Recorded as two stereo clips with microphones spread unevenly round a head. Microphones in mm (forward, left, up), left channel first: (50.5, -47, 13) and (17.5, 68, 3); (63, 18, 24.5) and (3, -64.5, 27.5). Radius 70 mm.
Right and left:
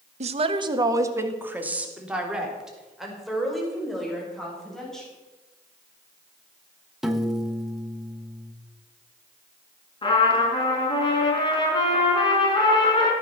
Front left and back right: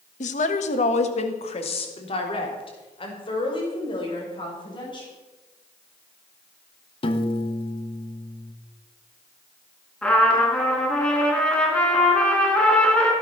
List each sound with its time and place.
0.2 s a woman speaking: 75° left, 1.3 m; by 5.1 s 10° left, 7.5 m
7.0 s a piano: 20° left, 1.6 m
10.0 s a trumpet: 25° right, 4 m